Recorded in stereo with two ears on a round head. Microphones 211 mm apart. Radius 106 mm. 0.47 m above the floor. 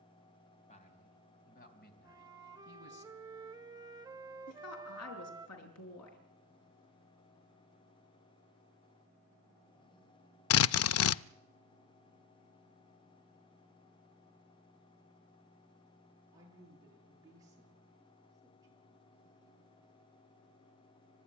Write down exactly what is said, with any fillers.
Finally, about midnight, he was. He thought I was a funny boy. I knew that it would be so, said John.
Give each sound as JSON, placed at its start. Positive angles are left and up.
{"t": 0.7, "sound": "a man speaking", "side_deg": 30, "distance_m": 3.5}
{"t": 2.0, "sound": "a flute", "side_deg": -15, "distance_m": 1.1}
{"t": 4.5, "sound": "a woman speaking", "side_deg": 75, "distance_m": 5.5}
{"t": 10.5, "sound": "a drill", "side_deg": 65, "distance_m": 0.5}
{"t": 16.3, "sound": "a woman speaking", "side_deg": -15, "distance_m": 8.5}